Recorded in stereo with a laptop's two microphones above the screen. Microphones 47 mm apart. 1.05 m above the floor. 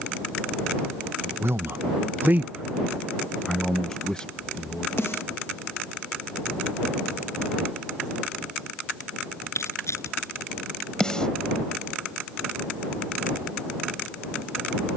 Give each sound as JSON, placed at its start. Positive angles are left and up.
{"t": 1.4, "sound": "a man speaking", "side_deg": -55}
{"t": 5.0, "sound": "a snare drum", "side_deg": 65}
{"t": 9.6, "sound": "crushing", "side_deg": 85}
{"t": 11.0, "sound": "a snare drum", "side_deg": 20}